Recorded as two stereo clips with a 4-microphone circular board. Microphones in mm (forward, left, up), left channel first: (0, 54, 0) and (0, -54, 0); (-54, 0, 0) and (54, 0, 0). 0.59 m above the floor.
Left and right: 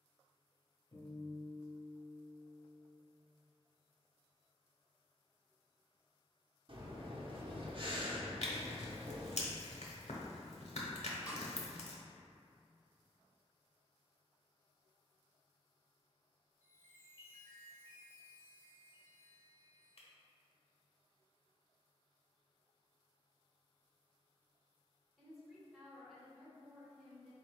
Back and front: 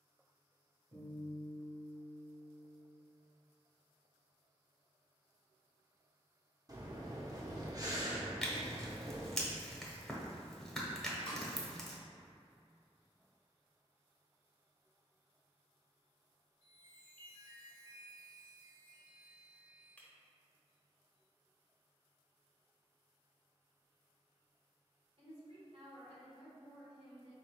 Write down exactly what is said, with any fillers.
In his Greek power, I have learned more of him than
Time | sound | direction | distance
0.9 | a guitar | 45° left | 1.9 m
6.7 | breathing | 55° right | 0.7 m
8.4 | tearing paper | 90° left | 0.9 m
11.3 | a snare drum | 175° right | 1.5 m
16.6 | a chime | 25° left | 2.0 m
20.0 | breaking glass | 105° left | 0.9 m
25.2 | a woman speaking | straight ahead | 1.8 m